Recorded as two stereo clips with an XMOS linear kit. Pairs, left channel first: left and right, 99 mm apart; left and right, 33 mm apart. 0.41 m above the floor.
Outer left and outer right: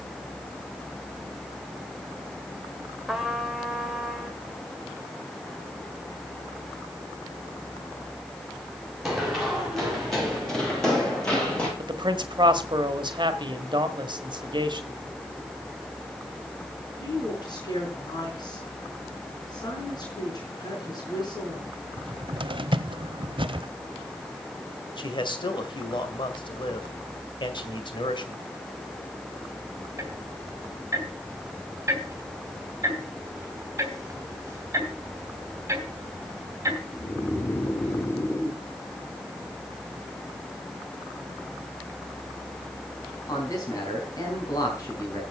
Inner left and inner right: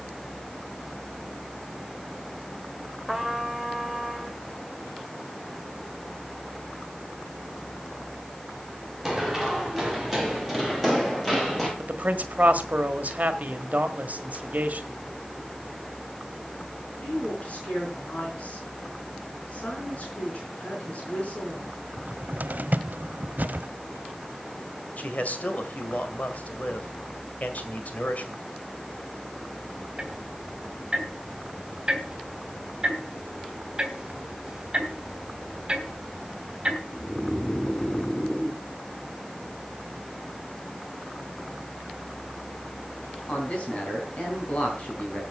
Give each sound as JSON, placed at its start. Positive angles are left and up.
{"t": 3.1, "sound": "a trumpet", "side_deg": -5, "distance_m": 1.6}
{"t": 9.1, "sound": "running footsteps", "side_deg": 0, "distance_m": 7.5}
{"t": 11.8, "sound": "a man speaking", "side_deg": -50, "distance_m": 1.5}
{"t": 17.0, "sound": "a woman speaking", "side_deg": 45, "distance_m": 5.0}
{"t": 22.0, "sound": "a cupboard door", "side_deg": -60, "distance_m": 0.6}
{"t": 25.0, "sound": "a man speaking", "side_deg": 55, "distance_m": 2.0}
{"t": 30.0, "sound": "ticking", "side_deg": -25, "distance_m": 3.0}
{"t": 36.9, "sound": "snoring", "side_deg": 25, "distance_m": 0.9}
{"t": 43.2, "sound": "a man speaking", "side_deg": 40, "distance_m": 4.0}